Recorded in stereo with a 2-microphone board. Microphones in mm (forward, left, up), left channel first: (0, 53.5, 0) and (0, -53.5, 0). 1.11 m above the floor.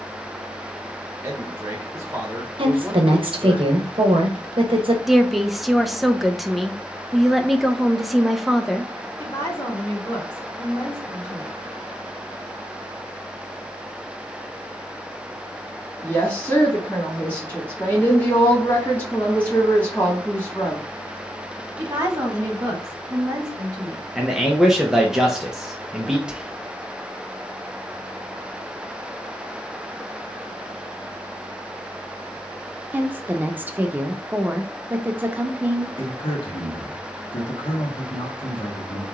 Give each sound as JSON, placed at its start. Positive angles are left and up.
{"t": 1.2, "sound": "a man speaking", "side_deg": -25, "distance_m": 1.3}
{"t": 2.6, "sound": "a woman speaking", "side_deg": -55, "distance_m": 0.9}
{"t": 5.1, "sound": "a woman speaking", "side_deg": 0, "distance_m": 0.5}
{"t": 9.2, "sound": "a woman speaking", "side_deg": 40, "distance_m": 2.0}
{"t": 16.0, "sound": "a woman speaking", "side_deg": 20, "distance_m": 2.5}
{"t": 21.8, "sound": "a woman speaking", "side_deg": -30, "distance_m": 1.5}
{"t": 24.1, "sound": "a man speaking", "side_deg": -5, "distance_m": 0.7}
{"t": 26.3, "sound": "whispering", "side_deg": -10, "distance_m": 0.7}
{"t": 32.9, "sound": "a woman speaking", "side_deg": -15, "distance_m": 0.5}
{"t": 36.0, "sound": "a man speaking", "side_deg": 45, "distance_m": 1.5}